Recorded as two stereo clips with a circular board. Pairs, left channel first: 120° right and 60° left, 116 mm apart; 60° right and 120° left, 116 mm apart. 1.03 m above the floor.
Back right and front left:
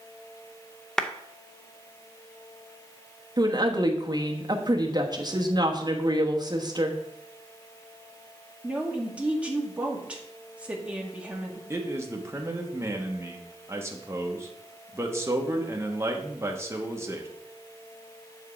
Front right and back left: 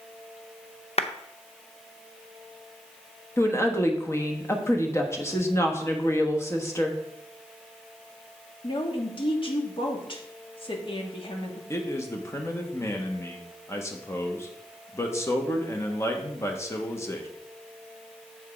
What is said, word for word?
To an ugly queen, a pretty duchess is not an agreeable sister. No, indeed you won't, said Anne vehemently. It is the primitive man in me, I suppose, but sobered and enlightened by civilization.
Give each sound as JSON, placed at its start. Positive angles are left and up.
{"t": 1.0, "sound": "a clap", "azimuth_deg": -35, "distance_m": 0.5}
{"t": 3.4, "sound": "a woman speaking", "azimuth_deg": 5, "distance_m": 1.1}
{"t": 8.6, "sound": "a woman speaking", "azimuth_deg": -20, "distance_m": 1.6}
{"t": 11.7, "sound": "a man speaking", "azimuth_deg": 0, "distance_m": 1.2}